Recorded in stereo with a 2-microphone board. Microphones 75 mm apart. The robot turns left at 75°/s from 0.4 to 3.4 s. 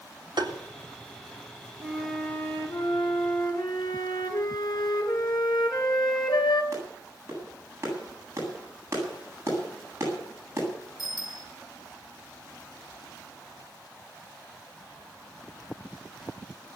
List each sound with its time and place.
0.4 s tapping: 85° right, 3.5 m; by 0.5 s 80° right, 3.5 m
1.8 s a flute: 165° right, 3.5 m; by 6.6 s 75° left, 3.5 m
6.7 s a clap: 35° right (ahead or behind), 9 m
11.0 s a bicycle bell: 70° right (ahead or behind), 5.5 m